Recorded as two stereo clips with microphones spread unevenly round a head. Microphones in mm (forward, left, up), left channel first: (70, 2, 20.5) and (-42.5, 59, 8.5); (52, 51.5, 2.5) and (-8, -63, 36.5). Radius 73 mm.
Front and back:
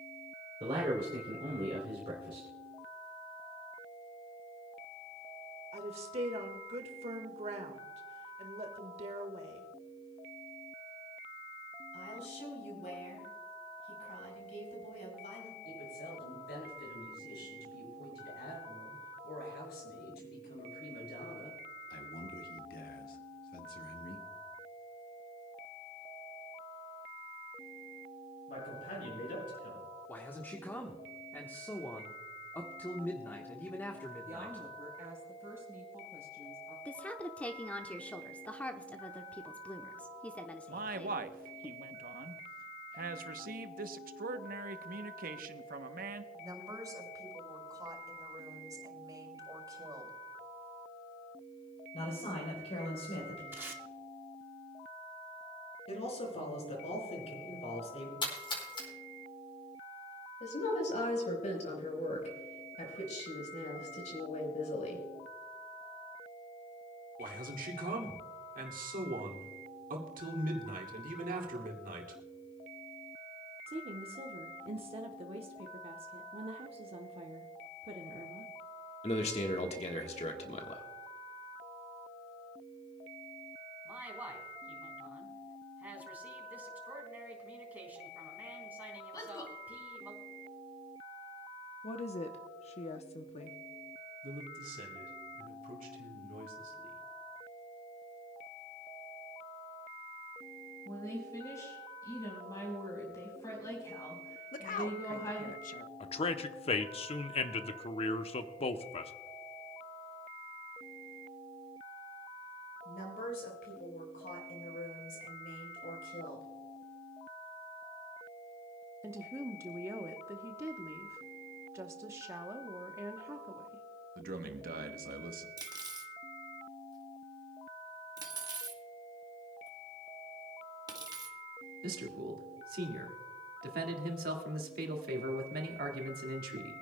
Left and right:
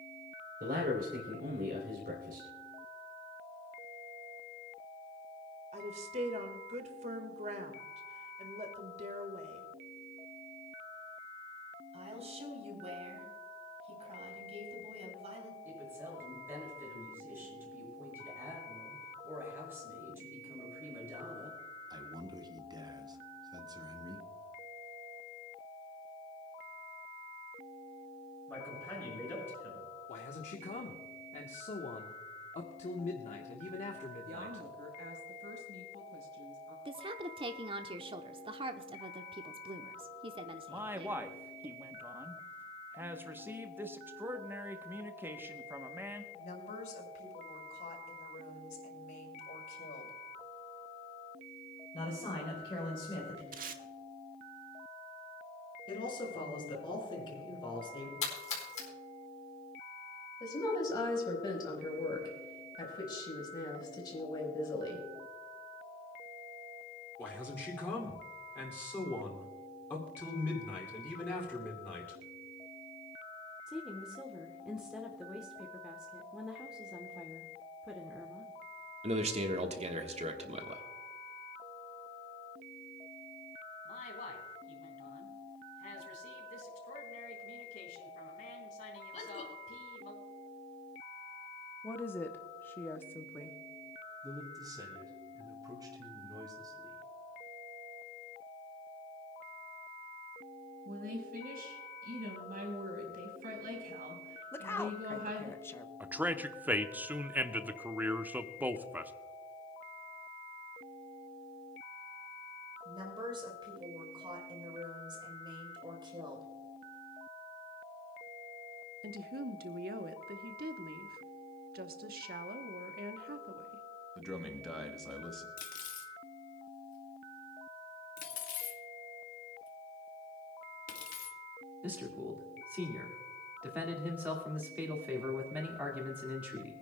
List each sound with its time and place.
0.6 s a man speaking: 150° right, 3 m
5.7 s a woman speaking: 165° right, 1.5 m
11.9 s a woman speaking: 75° right, 3.5 m
15.7 s a woman speaking: 40° right, 6.5 m
21.9 s a man speaking: 55° right, 1.6 m
28.5 s a man speaking: 10° right, 6.5 m
30.1 s a man speaking: 50° left, 1.2 m
34.2 s a woman speaking: 135° right, 4 m
36.9 s a woman speaking: 105° right, 0.7 m
40.7 s a man speaking: 165° left, 0.8 m
46.3 s a woman speaking: 90° left, 5 m
51.9 s a man speaking: 10° left, 3 m
53.5 s tape being pulled: 135° right, 0.9 m
55.9 s a man speaking: 15° left, 4.5 m
58.2 s a splash: 25° left, 4 m
60.4 s a woman speaking: 5° left, 4.5 m
67.2 s a man speaking: 140° left, 2.5 m
73.7 s a woman speaking: 145° left, 0.9 m
79.0 s a man speaking: 75° right, 1.3 m
83.8 s a man speaking: 80° left, 3.5 m
89.1 s a woman speaking: 35° left, 3 m
91.8 s a woman speaking: 5° left, 0.7 m
94.2 s a man speaking: 175° left, 2.5 m
100.8 s a woman speaking: 95° right, 4.5 m
104.5 s a woman speaking: 10° right, 0.9 m
106.0 s a man speaking: 30° right, 0.7 m
112.8 s a woman speaking: 60° right, 3.5 m
119.0 s a woman speaking: 140° right, 0.9 m
124.2 s a man speaking: 150° left, 1.0 m
125.6 s cutlery clinking: 95° left, 1.4 m
131.8 s a man speaking: 160° left, 1.9 m